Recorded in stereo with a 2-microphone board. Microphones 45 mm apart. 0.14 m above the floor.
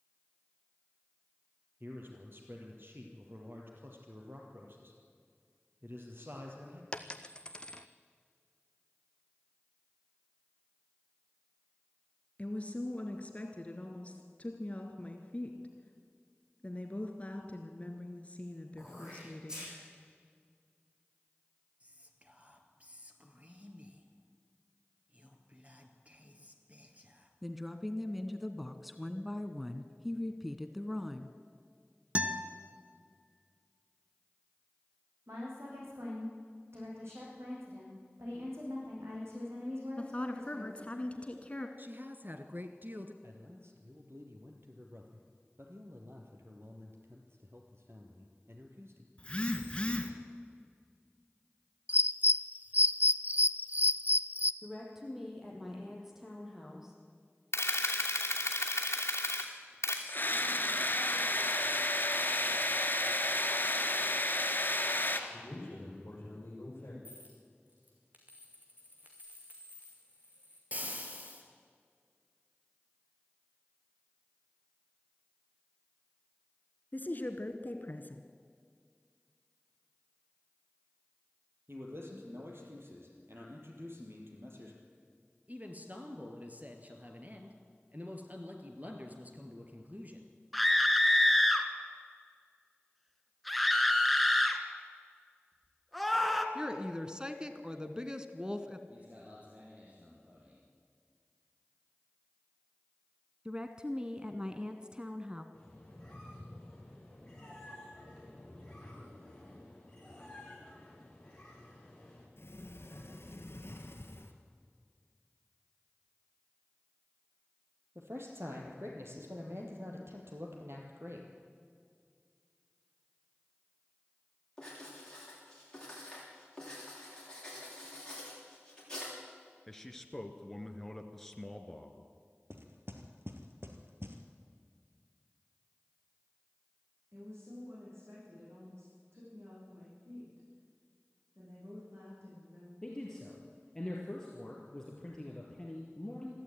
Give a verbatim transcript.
Here is one spreading its sheet over a large cluster of rock roses. It is the size of a hand. It was so unexpected it almost took me off my feet. Then they both laughed in remembering the scene of their first meeting. Stop screaming. Your blood tastes better. Then dropping them into the box one by one, he repeated the rhyme. Monosag exclaimed. Director Sharp glanced at him, but he answered nothing either to his enemy's words. The thought of Herbert's having to take care of... She has had a great deal to... At last, the old lady went to her brother, but he only laughed at her well-meant attempts to help his family, and refused to. Direct to me at my aunt's townhouse. This is your birthday present. He would listen to no excuses, and on introducing me to Messrs. Even Stombolt, it is said, shall have an end, and the most unlucky blunders must come to a conclusion. You're either psychic or the biggest wolf at... He's got lots of ammunition on the pony. Direct to me at my aunt's townhouse. The first sign of greatness is when a man does not attempt to look and act great. As she spoke, the woman held up a small bottle. It was so unexpected it almost took me off my feet. Then they both laughed and remembered. They did so, and their first work was the printing of a penny morning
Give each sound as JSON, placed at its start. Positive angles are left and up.
{"t": 1.8, "sound": "a man speaking", "side_deg": -55, "distance_m": 3.5}
{"t": 6.9, "sound": "a dropped coin", "side_deg": 20, "distance_m": 1.0}
{"t": 12.4, "sound": "a woman speaking", "side_deg": 30, "distance_m": 2.0}
{"t": 18.8, "sound": "throat clearing", "side_deg": -15, "distance_m": 6.5}
{"t": 21.8, "sound": "whispering", "side_deg": -35, "distance_m": 2.5}
{"t": 27.4, "sound": "a woman speaking", "side_deg": -5, "distance_m": 1.1}
{"t": 32.1, "sound": "a guitar", "side_deg": -30, "distance_m": 1.3}
{"t": 35.3, "sound": "a woman speaking", "side_deg": -70, "distance_m": 8.0}
{"t": 40.0, "sound": "a woman speaking", "side_deg": 30, "distance_m": 1.6}
{"t": 41.8, "sound": "a woman speaking", "side_deg": -45, "distance_m": 1.6}
{"t": 43.2, "sound": "a man speaking", "side_deg": -70, "distance_m": 3.0}
{"t": 49.2, "sound": "a phone buzzing", "side_deg": 20, "distance_m": 1.7}
{"t": 51.9, "sound": "a bird", "side_deg": -40, "distance_m": 0.5}
{"t": 54.6, "sound": "a woman speaking", "side_deg": -10, "distance_m": 5.0}
{"t": 57.5, "sound": "a camera shutter", "side_deg": 80, "distance_m": 3.0}
{"t": 60.1, "sound": "a scream", "side_deg": 50, "distance_m": 2.0}
{"t": 65.3, "sound": "a man speaking", "side_deg": 55, "distance_m": 7.5}
{"t": 67.0, "sound": "a dropped coin", "side_deg": -35, "distance_m": 3.5}
{"t": 70.7, "sound": "frying", "side_deg": -35, "distance_m": 2.5}
{"t": 76.9, "sound": "a woman speaking", "side_deg": 40, "distance_m": 1.5}
{"t": 81.7, "sound": "a man speaking", "side_deg": -65, "distance_m": 4.5}
{"t": 85.5, "sound": "a man speaking", "side_deg": -35, "distance_m": 2.5}
{"t": 90.5, "sound": "a scream", "side_deg": 0, "distance_m": 1.9}
{"t": 96.5, "sound": "a woman speaking", "side_deg": -20, "distance_m": 1.3}
{"t": 98.9, "sound": "a man speaking", "side_deg": -30, "distance_m": 4.5}
{"t": 103.5, "sound": "a woman speaking", "side_deg": -20, "distance_m": 1.0}
{"t": 105.5, "sound": "a squeak", "side_deg": 15, "distance_m": 8.5}
{"t": 112.4, "sound": "a sliding door", "side_deg": 65, "distance_m": 2.0}
{"t": 118.0, "sound": "a man speaking", "side_deg": -65, "distance_m": 4.0}
{"t": 124.6, "sound": "writing", "side_deg": 20, "distance_m": 10.0}
{"t": 129.7, "sound": "a man speaking", "side_deg": 10, "distance_m": 1.8}
{"t": 132.5, "sound": "knocking", "side_deg": -60, "distance_m": 2.0}
{"t": 137.1, "sound": "a woman speaking", "side_deg": -80, "distance_m": 9.5}
{"t": 142.8, "sound": "a man speaking", "side_deg": 15, "distance_m": 2.5}